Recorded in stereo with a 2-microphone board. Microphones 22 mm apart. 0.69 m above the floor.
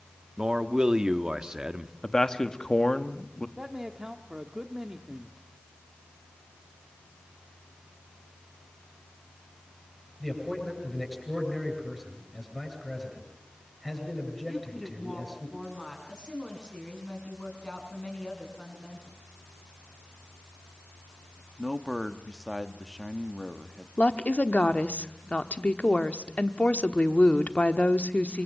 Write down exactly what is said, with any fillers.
Nor will you, I said. A basket of corn? That may account for a good many things. The appointment of an extraordinary person as vice president has been objected to as... Or not. A similar series might be worked out for many other fundamentals. No bird beside the shining river had... Luck is a goddess, not to be coerced and forcibly wooed by those who seek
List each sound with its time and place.
0.4 s a man speaking: 35° right (ahead or behind), 1.1 m
2.0 s a man speaking: 30° left (ahead or behind), 1.3 m
3.6 s a man speaking: 30° right (ahead or behind), 1.4 m
10.2 s a man speaking: 5° left (ahead or behind), 9 m
14.5 s a woman speaking: 15° left (ahead or behind), 7.5 m
16.1 s a woman speaking: 40° left (ahead or behind), 6.5 m
21.6 s a man speaking: centre (ahead or behind), 1.3 m
24.0 s a woman speaking: 70° left (ahead or behind), 1.2 m